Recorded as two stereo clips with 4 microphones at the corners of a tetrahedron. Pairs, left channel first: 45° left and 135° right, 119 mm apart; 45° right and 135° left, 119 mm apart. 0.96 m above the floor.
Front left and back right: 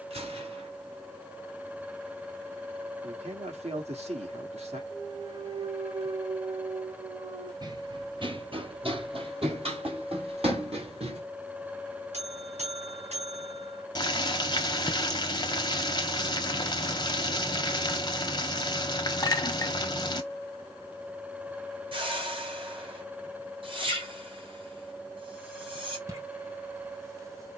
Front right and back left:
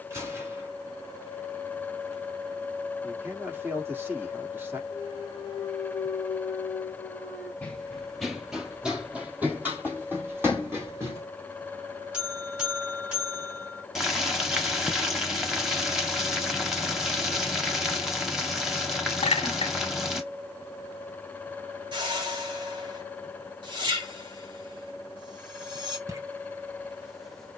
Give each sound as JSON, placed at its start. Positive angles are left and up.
{"t": 0.1, "sound": "a gunshot", "azimuth_deg": -160, "distance_m": 2.0}
{"t": 3.0, "sound": "a man speaking", "azimuth_deg": -155, "distance_m": 1.6}
{"t": 4.9, "sound": "a clunk", "azimuth_deg": -105, "distance_m": 1.2}
{"t": 7.6, "sound": "running footsteps", "azimuth_deg": -115, "distance_m": 1.2}
{"t": 12.1, "sound": "a buzzer", "azimuth_deg": -145, "distance_m": 2.5}
{"t": 13.9, "sound": "boiling", "azimuth_deg": 50, "distance_m": 1.0}
{"t": 19.2, "sound": "a clink", "azimuth_deg": -15, "distance_m": 0.7}
{"t": 21.9, "sound": "a whoosh", "azimuth_deg": -175, "distance_m": 1.3}
{"t": 26.1, "sound": "footsteps", "azimuth_deg": 180, "distance_m": 1.2}